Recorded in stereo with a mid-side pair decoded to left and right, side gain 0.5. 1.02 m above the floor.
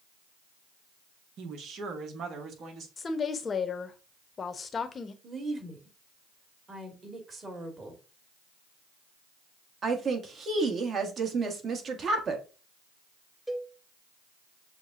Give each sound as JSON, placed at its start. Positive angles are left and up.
{"t": 1.4, "sound": "a woman speaking", "azimuth_deg": -65, "distance_m": 1.0}
{"t": 3.0, "sound": "a woman speaking", "azimuth_deg": 35, "distance_m": 0.9}
{"t": 5.2, "sound": "a woman speaking", "azimuth_deg": -35, "distance_m": 1.9}
{"t": 9.8, "sound": "a woman speaking", "azimuth_deg": -45, "distance_m": 1.5}
{"t": 13.5, "sound": "a cowbell", "azimuth_deg": 0, "distance_m": 0.8}